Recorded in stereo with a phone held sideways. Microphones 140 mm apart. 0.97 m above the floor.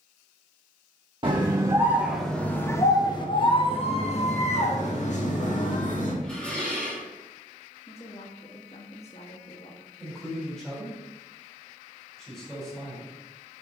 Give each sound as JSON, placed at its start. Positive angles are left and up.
{"t": 1.2, "sound": "a scream", "side_deg": -35, "distance_m": 0.9}
{"t": 6.2, "sound": "dishes clattering", "side_deg": 5, "distance_m": 2.0}
{"t": 7.9, "sound": "a woman speaking", "side_deg": 45, "distance_m": 1.2}
{"t": 10.0, "sound": "a man speaking", "side_deg": 0, "distance_m": 3.0}